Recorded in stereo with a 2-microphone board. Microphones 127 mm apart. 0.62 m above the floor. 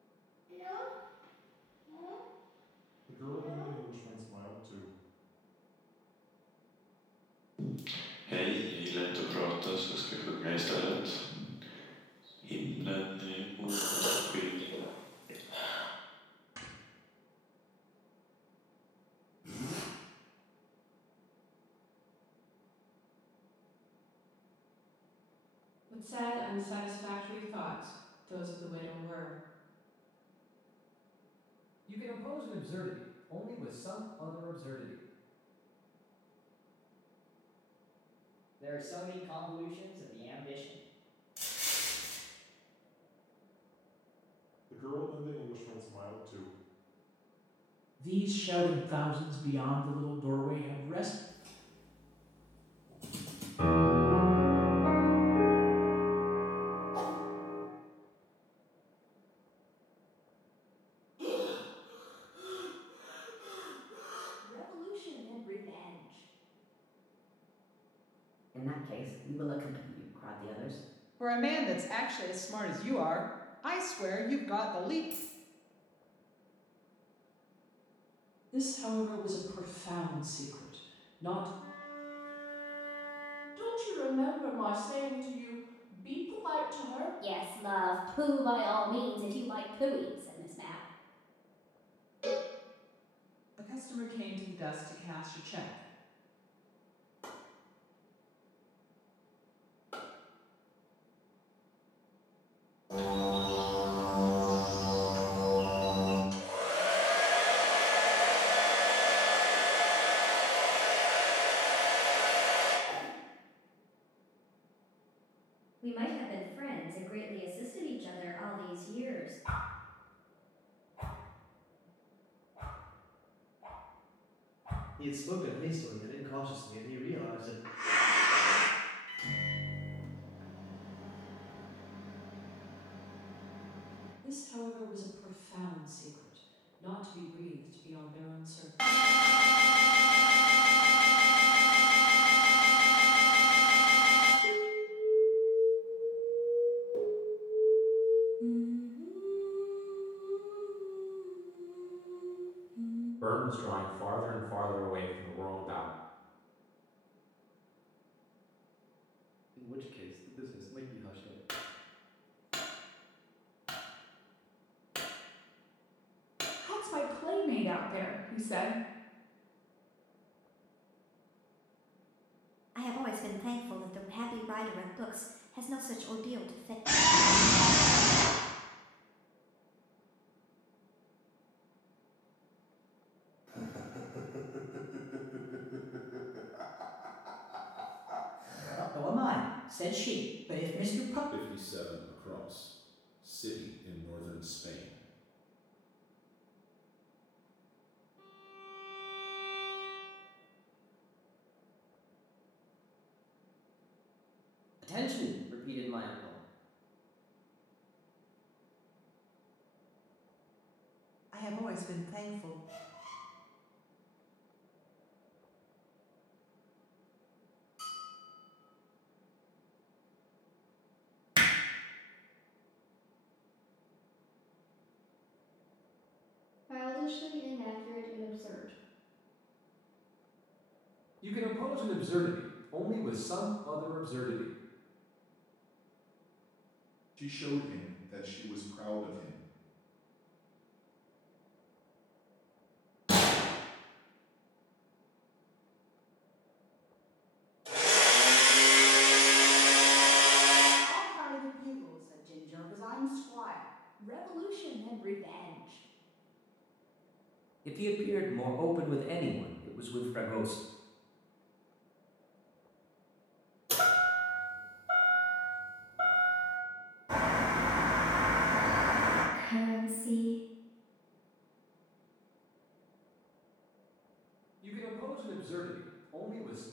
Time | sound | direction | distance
0.5 | a child speaking | 55° right (ahead or behind) | 0.9 m
3.1 | a man speaking | 35° right (ahead or behind) | 0.8 m
7.6 | singing | 5° right (ahead or behind) | 0.9 m
13.7 | a gasp | 65° left (ahead or behind) | 0.9 m
16.6 | snoring | 25° right (ahead or behind) | 0.7 m
19.4 | a zipper | 35° left (ahead or behind) | 1.7 m
25.9 | a woman speaking | 40° right (ahead or behind) | 1.5 m
31.9 | a man speaking | 40° left (ahead or behind) | 2.0 m
38.6 | a man speaking | 10° left (ahead or behind) | 1.1 m
41.4 | an explosion | centre (ahead or behind) | 1.5 m
44.7 | a man speaking | 30° left (ahead or behind) | 1.0 m
48.0 | a man speaking | 25° right (ahead or behind) | 0.6 m
51.3 | footsteps | 10° right (ahead or behind) | 1.6 m
53.6 | a piano | 60° left (ahead or behind) | 1.9 m
56.9 | a whoosh | 35° left (ahead or behind) | 0.5 m
61.2 | breathing | 55° right (ahead or behind) | 1.3 m
64.4 | a woman speaking | 50° left (ahead or behind) | 1.3 m
68.5 | a man speaking | 10° left (ahead or behind) | 0.9 m
71.2 | a woman speaking | centre (ahead or behind) | 0.5 m
75.1 | a dropped coin | 75° right (ahead or behind) | 0.8 m
78.5 | a woman speaking | 40° left (ahead or behind) | 1.7 m
81.6 | a flute | 60° right (ahead or behind) | 0.6 m
83.6 | a woman speaking | 5° left (ahead or behind) | 1.7 m
87.2 | a woman speaking | 30° right (ahead or behind) | 0.8 m
92.2 | a cowbell | 15° right (ahead or behind) | 1.6 m
93.6 | a woman speaking | 25° right (ahead or behind) | 1.1 m
97.2 | chopping | 15° left (ahead or behind) | 1.6 m
102.9 | a bird | 35° left (ahead or behind) | 1.1 m
106.3 | a hair dryer | 25° left (ahead or behind) | 1.2 m
112.9 | a whoosh | 5° left (ahead or behind) | 0.7 m
115.8 | a woman speaking | 20° left (ahead or behind) | 1.0 m
119.5 | a whoosh | 50° left (ahead or behind) | 2.0 m
125.0 | a man speaking | 45° left (ahead or behind) | 1.1 m
127.6 | tearing paper | 30° left (ahead or behind) | 1.7 m
129.1 | a microwave | 20° right (ahead or behind) | 0.9 m
134.2 | a woman speaking | 15° left (ahead or behind) | 1.8 m
138.8 | an alarm | 10° left (ahead or behind) | 0.6 m
144.4 | an alarm | 60° right (ahead or behind) | 1.1 m
148.4 | singing | 15° right (ahead or behind) | 0.6 m
153.2 | a man speaking | 25° left (ahead or behind) | 1.9 m
159.6 | a man speaking | 15° right (ahead or behind) | 0.7 m
161.5 | a clunk | 10° left (ahead or behind) | 0.8 m
166.6 | a woman speaking | 30° left (ahead or behind) | 0.7 m
172.8 | a woman speaking | 10° right (ahead or behind) | 0.6 m
176.8 | a scream | 15° left (ahead or behind) | 1.2 m
183.5 | laughter | 10° left (ahead or behind) | 1.2 m
188.9 | a man speaking | 30° right (ahead or behind) | 0.9 m
191.3 | a man speaking | 50° right (ahead or behind) | 1.7 m
198.2 | a violin | 65° left (ahead or behind) | 1.0 m
204.8 | a man speaking | 30° right (ahead or behind) | 0.7 m
211.3 | a woman speaking | 20° left (ahead or behind) | 0.6 m
212.7 | a squeak | 65° left (ahead or behind) | 0.5 m
217.8 | a bell | centre (ahead or behind) | 1.7 m
221.4 | hammering | 40° right (ahead or behind) | 0.7 m
226.7 | a woman speaking | 10° left (ahead or behind) | 0.8 m
231.2 | a man speaking | 30° right (ahead or behind) | 0.9 m
237.2 | a man speaking | 10° left (ahead or behind) | 1.0 m
243.1 | a gunshot | 40° left (ahead or behind) | 1.2 m
247.7 | a blender | 45° right (ahead or behind) | 1.1 m
250.8 | a woman speaking | 20° right (ahead or behind) | 1.2 m
254.0 | a woman speaking | 30° right (ahead or behind) | 0.7 m
257.6 | a man speaking | 20° left (ahead or behind) | 0.6 m
263.7 | a chime | 50° right (ahead or behind) | 0.8 m
267.1 | a bird | 35° right (ahead or behind) | 0.7 m
269.3 | a woman speaking | 10° right (ahead or behind) | 1.4 m
274.6 | a man speaking | 15° right (ahead or behind) | 1.2 m